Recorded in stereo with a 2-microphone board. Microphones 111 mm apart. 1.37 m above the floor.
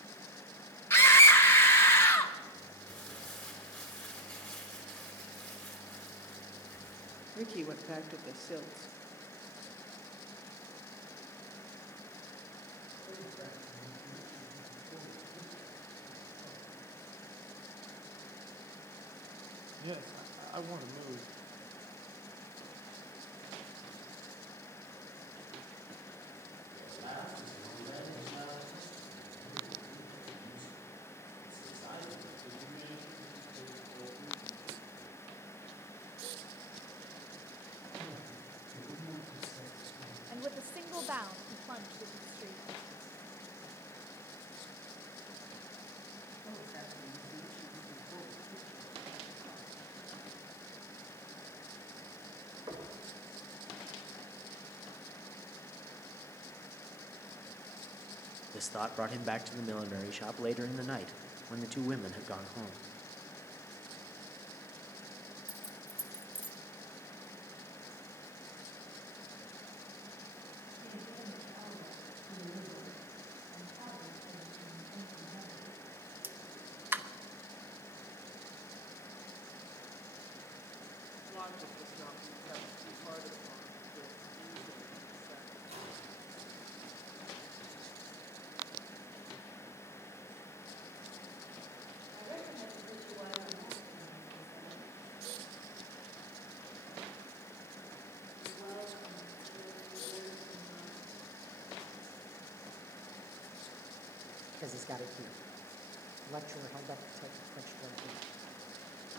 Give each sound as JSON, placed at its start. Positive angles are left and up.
{"t": 0.9, "sound": "a scream", "side_deg": 20, "distance_m": 1.2}
{"t": 2.6, "sound": "crumpling", "side_deg": 5, "distance_m": 4.0}
{"t": 7.3, "sound": "a woman speaking", "side_deg": 0, "distance_m": 1.0}
{"t": 13.1, "sound": "a man speaking", "side_deg": -25, "distance_m": 4.0}
{"t": 19.8, "sound": "a man speaking", "side_deg": -50, "distance_m": 0.9}
{"t": 26.7, "sound": "a man speaking", "side_deg": -45, "distance_m": 7.5}
{"t": 32.4, "sound": "a man speaking", "side_deg": -25, "distance_m": 4.0}
{"t": 38.0, "sound": "a woman speaking", "side_deg": 0, "distance_m": 7.0}
{"t": 40.3, "sound": "a woman speaking", "side_deg": -15, "distance_m": 0.5}
{"t": 46.5, "sound": "a man speaking", "side_deg": 10, "distance_m": 2.5}
{"t": 52.7, "sound": "knocking", "side_deg": -35, "distance_m": 2.5}
{"t": 58.5, "sound": "a man speaking", "side_deg": 0, "distance_m": 0.7}
{"t": 65.5, "sound": "keys jangling", "side_deg": 50, "distance_m": 0.7}
{"t": 70.8, "sound": "a woman speaking", "side_deg": -45, "distance_m": 8.5}
{"t": 76.2, "sound": "a pop", "side_deg": -20, "distance_m": 0.6}
{"t": 81.3, "sound": "a woman speaking", "side_deg": 0, "distance_m": 2.0}
{"t": 85.7, "sound": "a gunshot", "side_deg": -80, "distance_m": 3.5}
{"t": 92.2, "sound": "a woman speaking", "side_deg": -30, "distance_m": 6.0}
{"t": 98.4, "sound": "a woman speaking", "side_deg": -15, "distance_m": 6.0}
{"t": 104.6, "sound": "a man speaking", "side_deg": -25, "distance_m": 1.0}